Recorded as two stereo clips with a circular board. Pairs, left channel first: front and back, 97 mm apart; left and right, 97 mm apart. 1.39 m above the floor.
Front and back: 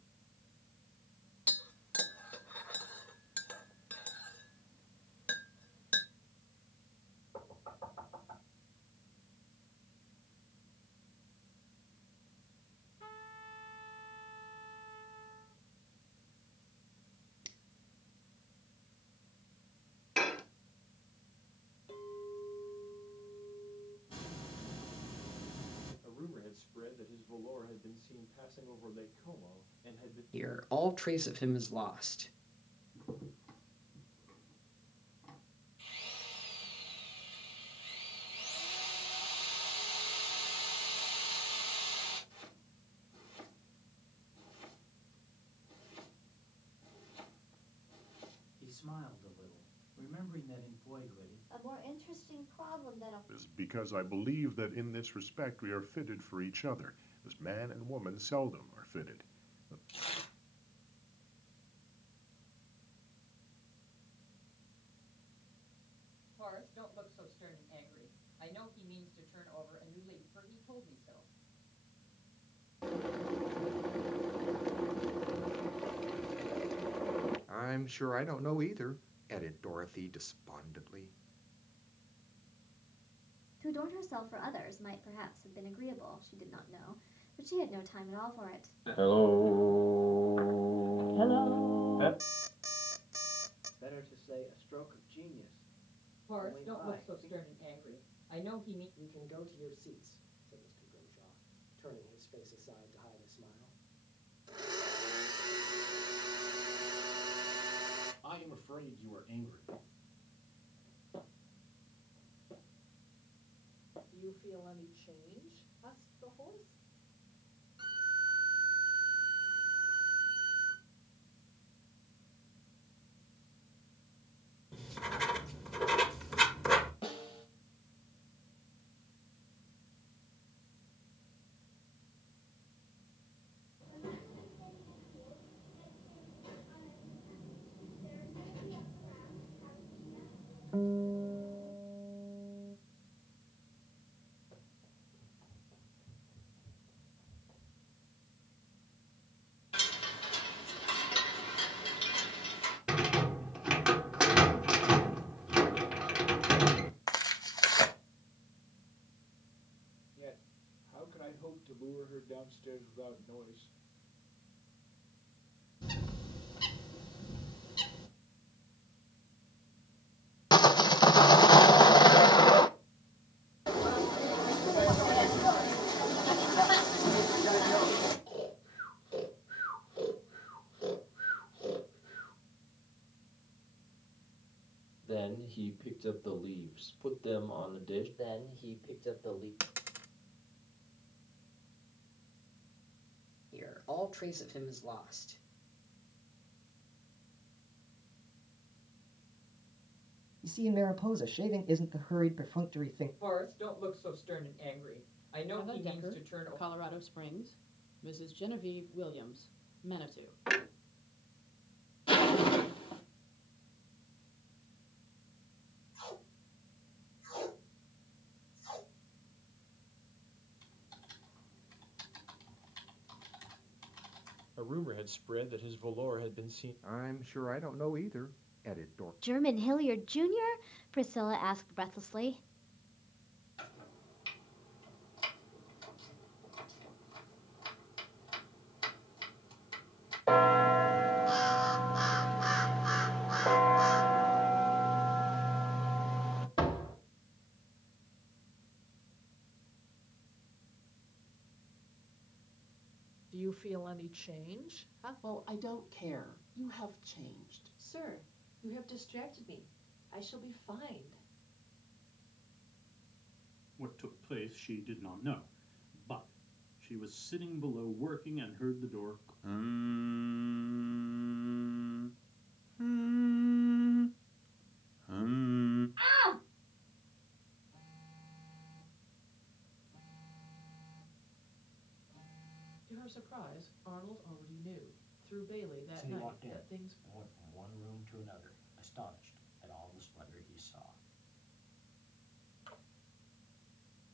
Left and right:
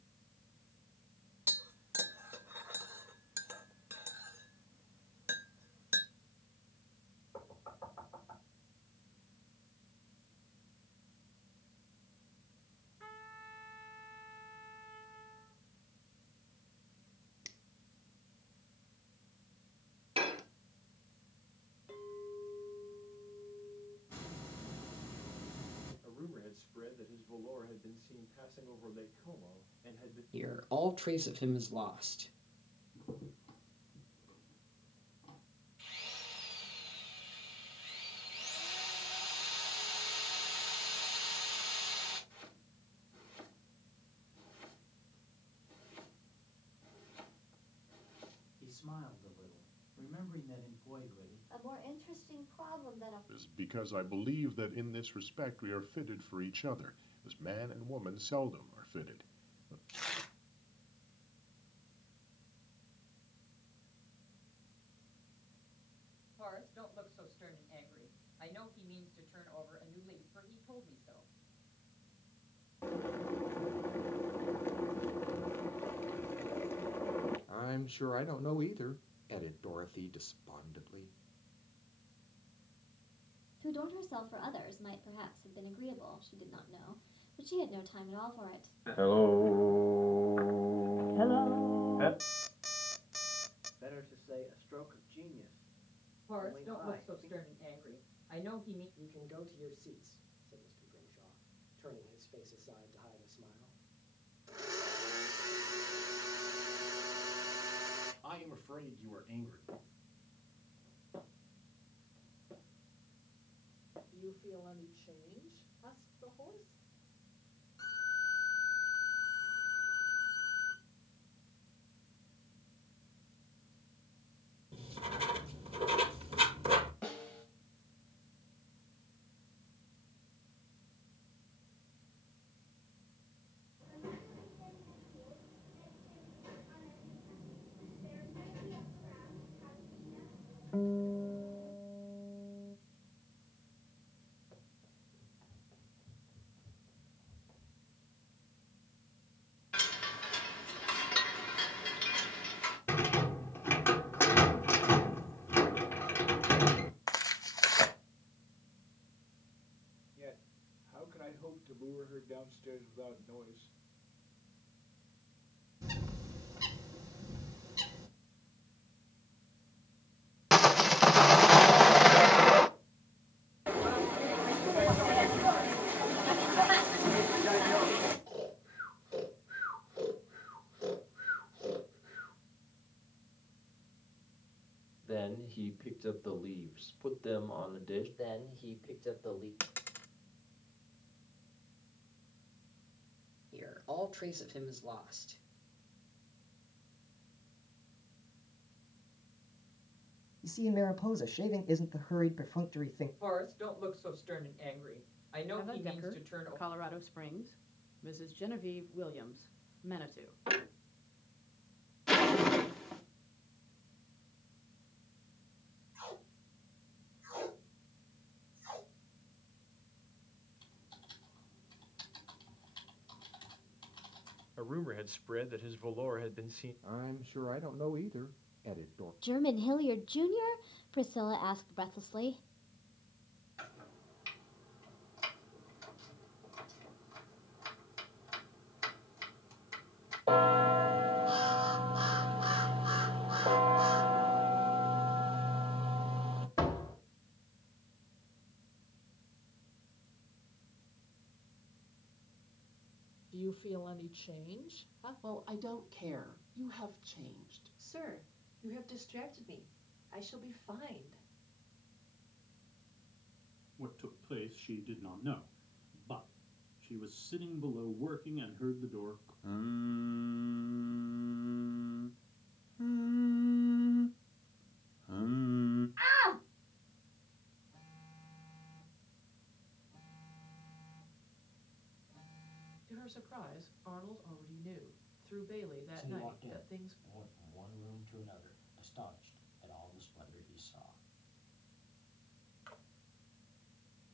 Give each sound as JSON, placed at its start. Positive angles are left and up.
{"t": 1.5, "sound": "tapping", "azimuth_deg": -55, "distance_m": 0.8}
{"t": 7.3, "sound": "knocking", "azimuth_deg": 30, "distance_m": 5.5}
{"t": 13.0, "sound": "a trumpet", "azimuth_deg": 5, "distance_m": 5.0}
{"t": 17.4, "sound": "a finger snap", "azimuth_deg": -145, "distance_m": 0.8}
{"t": 20.2, "sound": "dishes clattering", "azimuth_deg": -85, "distance_m": 1.5}
{"t": 21.9, "sound": "a clink", "azimuth_deg": -10, "distance_m": 2.5}
{"t": 24.1, "sound": "a hiss", "azimuth_deg": 25, "distance_m": 6.0}
{"t": 26.0, "sound": "a man speaking", "azimuth_deg": 10, "distance_m": 5.5}
{"t": 30.3, "sound": "a man speaking", "azimuth_deg": -80, "distance_m": 1.3}
{"t": 33.0, "sound": "a crack", "azimuth_deg": 75, "distance_m": 3.0}
{"t": 35.8, "sound": "a drill", "azimuth_deg": 0, "distance_m": 6.0}
{"t": 42.3, "sound": "chopping", "azimuth_deg": 15, "distance_m": 6.5}
{"t": 48.6, "sound": "a man speaking", "azimuth_deg": 35, "distance_m": 4.5}
{"t": 51.5, "sound": "a woman speaking", "azimuth_deg": 20, "distance_m": 6.0}
{"t": 53.3, "sound": "a man speaking", "azimuth_deg": -120, "distance_m": 0.8}
{"t": 59.9, "sound": "tearing paper", "azimuth_deg": 5, "distance_m": 0.9}
{"t": 66.4, "sound": "a woman speaking", "azimuth_deg": 10, "distance_m": 6.5}
{"t": 72.8, "sound": "boiling", "azimuth_deg": 85, "distance_m": 0.8}
{"t": 77.5, "sound": "a man speaking", "azimuth_deg": 90, "distance_m": 0.9}
{"t": 83.6, "sound": "a woman speaking", "azimuth_deg": 55, "distance_m": 2.5}
{"t": 88.9, "sound": "singing", "azimuth_deg": 25, "distance_m": 1.3}
{"t": 92.2, "sound": "an alarm clock", "azimuth_deg": 180, "distance_m": 0.7}
{"t": 93.8, "sound": "a man speaking", "azimuth_deg": -25, "distance_m": 3.5}
{"t": 96.3, "sound": "a woman speaking", "azimuth_deg": -10, "distance_m": 5.0}
{"t": 99.0, "sound": "a man speaking", "azimuth_deg": -40, "distance_m": 3.5}
{"t": 104.5, "sound": "a blender", "azimuth_deg": -140, "distance_m": 1.7}
{"t": 108.2, "sound": "a man speaking", "azimuth_deg": -5, "distance_m": 3.5}
{"t": 109.7, "sound": "footsteps", "azimuth_deg": -35, "distance_m": 3.0}
{"t": 114.1, "sound": "a woman speaking", "azimuth_deg": 30, "distance_m": 5.0}
{"t": 117.8, "sound": "a violin", "azimuth_deg": 140, "distance_m": 0.6}
{"t": 124.7, "sound": "writing", "azimuth_deg": -85, "distance_m": 1.8}
{"t": 127.0, "sound": "a snare drum", "azimuth_deg": 15, "distance_m": 3.0}
{"t": 133.8, "sound": "a child speaking", "azimuth_deg": -30, "distance_m": 4.0}
{"t": 140.7, "sound": "a guitar", "azimuth_deg": 150, "distance_m": 0.6}
{"t": 144.5, "sound": "running footsteps", "azimuth_deg": 10, "distance_m": 6.0}
{"t": 149.7, "sound": "a chime", "azimuth_deg": 15, "distance_m": 2.5}
{"t": 152.9, "sound": "a rattle", "azimuth_deg": 110, "distance_m": 1.0}
{"t": 157.1, "sound": "tearing paper", "azimuth_deg": 45, "distance_m": 0.8}
{"t": 160.2, "sound": "a man speaking", "azimuth_deg": -25, "distance_m": 3.0}
{"t": 165.8, "sound": "a bird", "azimuth_deg": -40, "distance_m": 1.7}
{"t": 170.5, "sound": "sawing", "azimuth_deg": -5, "distance_m": 0.6}
{"t": 173.7, "sound": "frying", "azimuth_deg": -25, "distance_m": 1.3}
{"t": 178.3, "sound": "snoring", "azimuth_deg": -35, "distance_m": 4.0}
{"t": 185.0, "sound": "a man speaking", "azimuth_deg": 15, "distance_m": 2.0}
{"t": 188.2, "sound": "a man speaking", "azimuth_deg": 10, "distance_m": 6.5}
{"t": 189.6, "sound": "a dropped coin", "azimuth_deg": 135, "distance_m": 0.7}
{"t": 193.5, "sound": "a man speaking", "azimuth_deg": -50, "distance_m": 2.5}
{"t": 200.4, "sound": "a man speaking", "azimuth_deg": 135, "distance_m": 0.8}
{"t": 203.2, "sound": "a woman speaking", "azimuth_deg": 5, "distance_m": 5.0}
{"t": 205.6, "sound": "a woman speaking", "azimuth_deg": 20, "distance_m": 1.0}
{"t": 210.5, "sound": "a clunk", "azimuth_deg": -90, "distance_m": 1.2}
{"t": 212.1, "sound": "a zipper", "azimuth_deg": 5, "distance_m": 1.6}
{"t": 215.9, "sound": "tape being pulled", "azimuth_deg": -20, "distance_m": 2.5}
{"t": 220.6, "sound": "typing on a keyboard", "azimuth_deg": 50, "distance_m": 4.5}
{"t": 224.6, "sound": "a man speaking", "azimuth_deg": -165, "distance_m": 0.8}
{"t": 226.8, "sound": "a man speaking", "azimuth_deg": -90, "distance_m": 0.5}
{"t": 229.2, "sound": "a woman speaking", "azimuth_deg": 80, "distance_m": 0.6}
{"t": 233.6, "sound": "chopping", "azimuth_deg": -35, "distance_m": 4.5}
{"t": 240.3, "sound": "a bell", "azimuth_deg": -85, "distance_m": 0.9}
{"t": 246.6, "sound": "a door slam", "azimuth_deg": 35, "distance_m": 4.5}
{"t": 253.3, "sound": "a woman speaking", "azimuth_deg": 100, "distance_m": 1.0}
{"t": 255.2, "sound": "a woman speaking", "azimuth_deg": -50, "distance_m": 2.5}
{"t": 257.8, "sound": "a woman speaking", "azimuth_deg": -35, "distance_m": 4.0}
{"t": 263.8, "sound": "a man speaking", "azimuth_deg": -85, "distance_m": 1.9}
{"t": 269.4, "sound": "singing", "azimuth_deg": 90, "distance_m": 0.8}
{"t": 276.0, "sound": "a shout", "azimuth_deg": -145, "distance_m": 1.2}
{"t": 277.7, "sound": "a phone buzzing", "azimuth_deg": 5, "distance_m": 3.5}
{"t": 282.9, "sound": "a woman speaking", "azimuth_deg": 0, "distance_m": 5.0}
{"t": 285.9, "sound": "a man speaking", "azimuth_deg": 65, "distance_m": 4.0}
{"t": 292.7, "sound": "a splash", "azimuth_deg": 5, "distance_m": 3.5}